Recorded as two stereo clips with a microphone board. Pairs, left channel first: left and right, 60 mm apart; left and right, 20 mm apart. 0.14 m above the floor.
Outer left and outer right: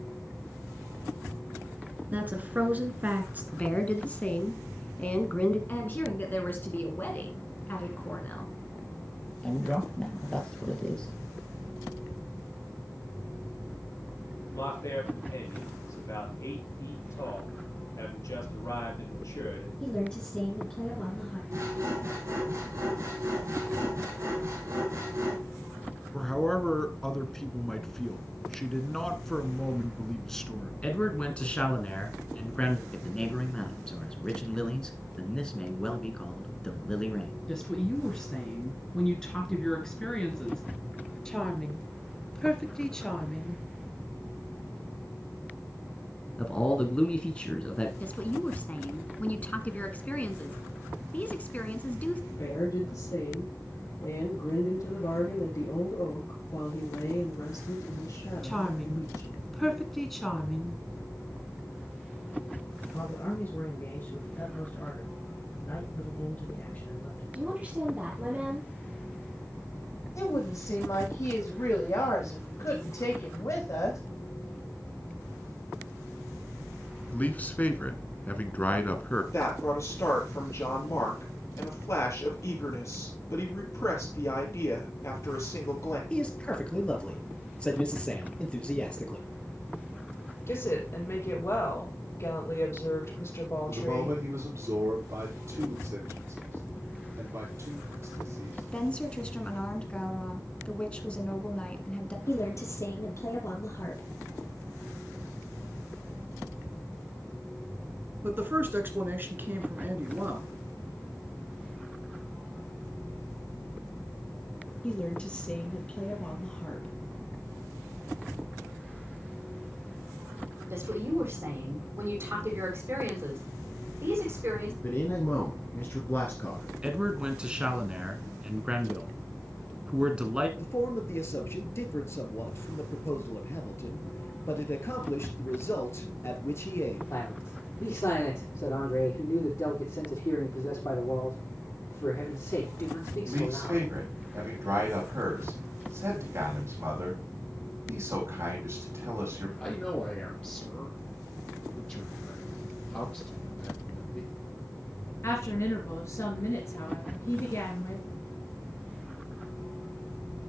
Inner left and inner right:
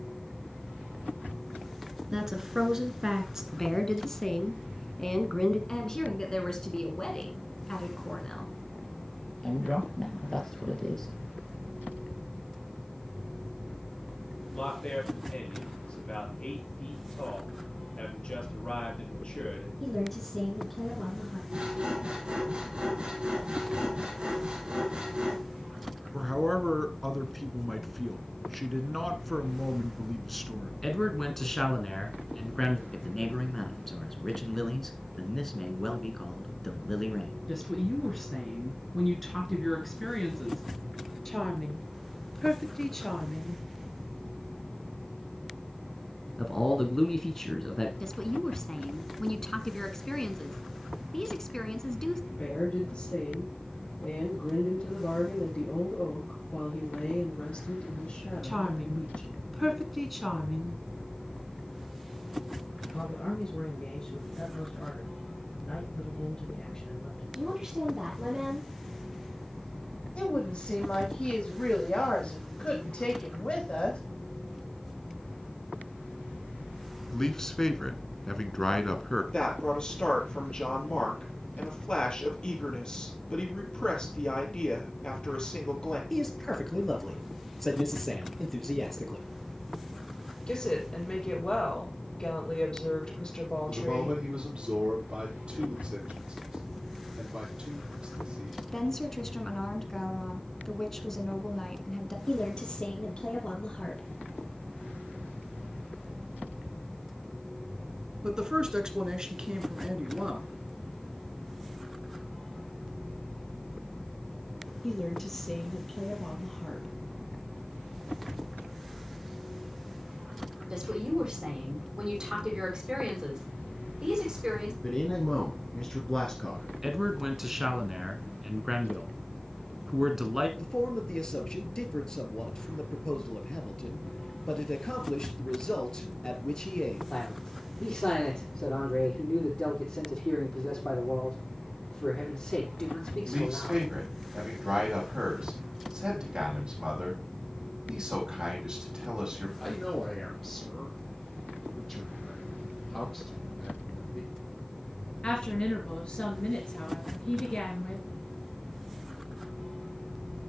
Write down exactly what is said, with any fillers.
That's a frozen fact. The bear did the same and grinned at hearing that there was to be a wedding at Cornell. I'm drunk now, that's what it is. Mock bear companion is about eight feet tall, having just arrived and matured. He learned to sing and play along the harp. For however other people might feel, she did not for a moment believe the story. Edward went to Challoner and granted if the neighboring mountains are as rich in lilies, then this may well be called the Lily Rain. Just what you were saying when you talked of your experiences. Charming. Perfectly charming. Of all the gloomy features of that... Just what you were saying when you talked of your experiences. These experiences do... The bear did the same, and grinned into the bargain at the old oak while he lay and rested in the shadow. Charming. Perfectly charming. While the armies were engaged with the utmost ardor, night put an end to the action and left it. Do you understand that, my man? It wouldn't seem like he is really ours if we couldn't take him with us. Leif's favorite, having dried up hurt. That brought a start from John Mark and a flash of eagerness, but he repressed the idea after a single glance. He is perfectly lovely, said Missus Sam enthusiastically. Kiss it and make it well, gallantly observed Mister Baldry. For the moment he was absorbed by two exigencies, and by two ecstasies. Then Sir Tristram unarmed Gawain, the which was a noble knight, and had done. He learned to sing and play upon the harp. But the first explanation came from Andy Lum. He learned to sing and play upon the harp. That's what you were saying when you talked of your experiences. These experiences... But in a moment, Mister Glascock. Edward went to Challoner and Granville, who were delighted. The form of the assumption differed somewhat from the proposal of Hamilton, but it accomplished the result at which he aimed. Silence. Be silent, said Andre, who knew the delicate sense of hearing possessed by the walls. For heaven's sake, do not speak so loud. Leif's favorite, having dried up hers, said to Galen's mother, "Be so kind as to tell us your..." "I know I am, sir," returned Hoxton magnanimously. After an interval of some minutes, however, he began with,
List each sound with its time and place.
2.1 s a woman speaking: 30° right (ahead or behind), 2.0 m
3.5 s a woman speaking: 25° left (ahead or behind), 1.3 m
5.7 s a woman speaking: 35° left (ahead or behind), 1.9 m
9.4 s a woman speaking: 15° left (ahead or behind), 3 m
14.5 s a man speaking: 65° left (ahead or behind), 3.5 m
19.8 s a woman speaking: 15° left (ahead or behind), 2 m
21.5 s sawing: 60° right (ahead or behind), 3 m
26.1 s a man speaking: 5° left (ahead or behind), 1.2 m
30.8 s a man speaking: 20° left (ahead or behind), 1.4 m
32.9 s a man speaking: 15° left (ahead or behind), 1.9 m
37.5 s a woman speaking: 10° left (ahead or behind), 2.0 m
41.2 s a woman speaking: 10° left (ahead or behind), 2 m
46.4 s a man speaking: 20° left (ahead or behind), 1.1 m
48.0 s a woman speaking: 25° left (ahead or behind), 1.2 m
52.3 s a woman speaking: 65° left (ahead or behind), 4 m
58.4 s a woman speaking: 5° left (ahead or behind), 1.5 m
62.9 s a man speaking: 35° left (ahead or behind), 2.5 m
67.3 s a woman speaking: 30° right (ahead or behind), 3 m
70.2 s a woman speaking: 60° left (ahead or behind), 5.5 m
77.1 s a man speaking: 30° left (ahead or behind), 1.3 m
79.3 s a man speaking: 55° left (ahead or behind), 4 m
86.1 s a man speaking: 20° left (ahead or behind), 3 m
90.5 s a woman speaking: 50° left (ahead or behind), 5.5 m
93.7 s a man speaking: 55° right (ahead or behind), 5 m
98.7 s a woman speaking: 20° left (ahead or behind), 1.6 m
102.3 s a woman speaking: 55° left (ahead or behind), 3.5 m
108.2 s a woman speaking: 35° right (ahead or behind), 1.7 m
114.8 s a woman speaking: 15° left (ahead or behind), 3.5 m
120.7 s a woman speaking: 45° right (ahead or behind), 6.5 m
124.8 s a man speaking: 40° left (ahead or behind), 1.8 m
126.8 s a man speaking: 15° right (ahead or behind), 1.0 m
130.6 s a man speaking: 45° left (ahead or behind), 2 m
137.1 s a man speaking: 50° left (ahead or behind), 5 m
143.2 s a man speaking: 50° right (ahead or behind), 6.5 m
149.6 s a man speaking: 20° left (ahead or behind), 3 m
155.2 s a woman speaking: 55° left (ahead or behind), 2.5 m